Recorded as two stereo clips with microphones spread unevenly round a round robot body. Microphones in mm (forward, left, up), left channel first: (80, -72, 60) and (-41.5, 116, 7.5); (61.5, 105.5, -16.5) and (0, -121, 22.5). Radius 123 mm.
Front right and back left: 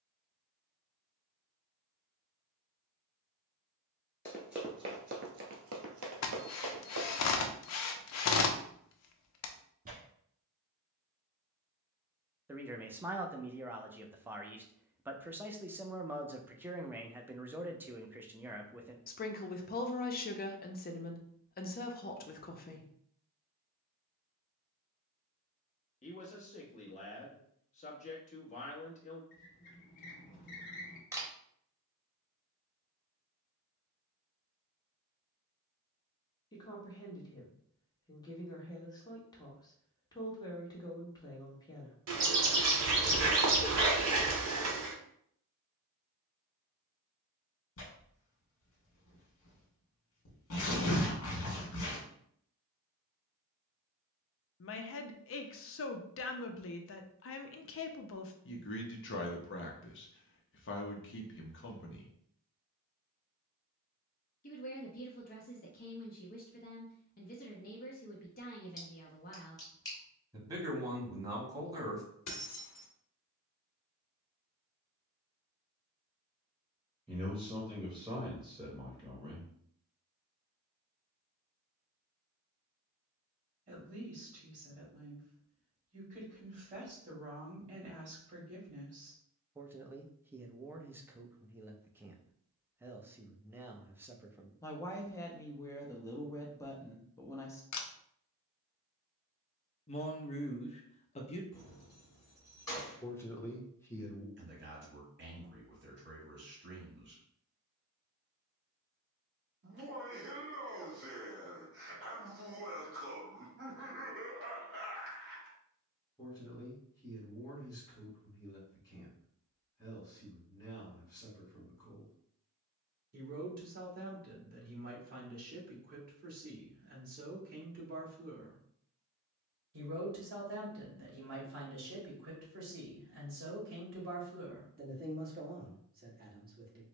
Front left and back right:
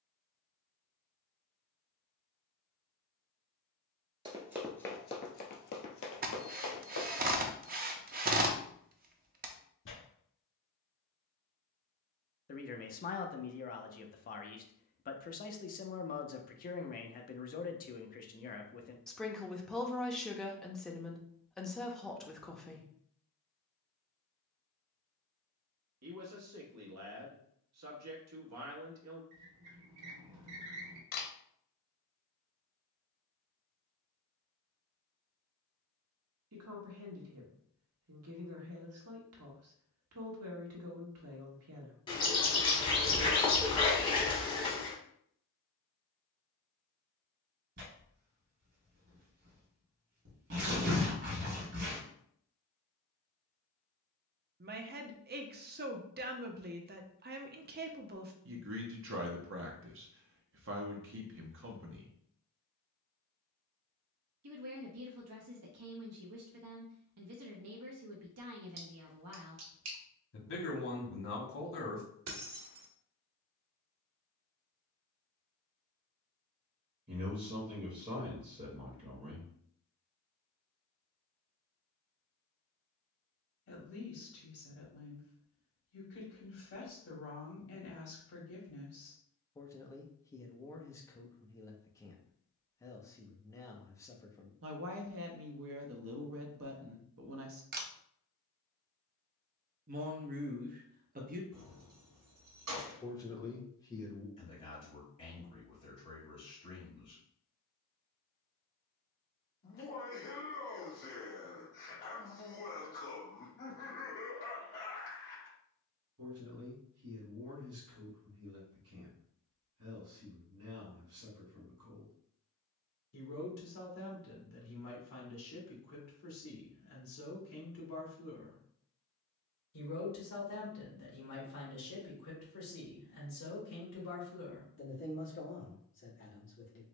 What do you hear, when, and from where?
4.2 s running footsteps: 95° right, 0.8 m; by 7.2 s 105° left, 1.9 m
6.2 s a drill: 50° right, 0.5 m
9.8 s tearing paper: 85° left, 1.6 m
12.5 s a man speaking: 60° left, 0.6 m
19.1 s a woman speaking: 5° right, 0.6 m
26.0 s a man speaking: 125° right, 0.9 m
29.3 s a squeak: 115° right, 0.9 m
31.1 s a camera shutter: 45° left, 1.0 m
36.5 s a woman speaking: 135° right, 1.0 m
42.1 s a bird: 150° left, 0.9 m
47.8 s tearing paper: 65° right, 1.6 m
54.6 s a woman speaking: 65° right, 0.6 m
58.5 s a man speaking: 85° right, 0.7 m
64.4 s a woman speaking: 110° right, 0.7 m
68.8 s a splash: 135° right, 1.4 m
70.3 s a man speaking: 55° left, 1.3 m
72.3 s keys jangling: 85° right, 1.0 m
77.1 s a man speaking: 165° right, 1.1 m
83.7 s a woman speaking: 75° left, 2 m
89.5 s a man speaking: 100° left, 0.5 m
94.6 s a woman speaking: 140° right, 0.7 m
97.7 s a camera shutter: 50° right, 0.6 m
99.9 s a man speaking: 110° right, 0.6 m
101.5 s keys jangling: 135° right, 1.5 m
103.0 s a man speaking: 35° left, 0.9 m
104.4 s a man speaking: 125° left, 1.4 m
109.6 s laughter: 110° left, 2.0 m
116.2 s a man speaking: 140° right, 1.6 m
123.1 s a man speaking: 85° left, 1.8 m
129.7 s a man speaking: 95° left, 2 m
134.8 s a man speaking: 90° left, 1.5 m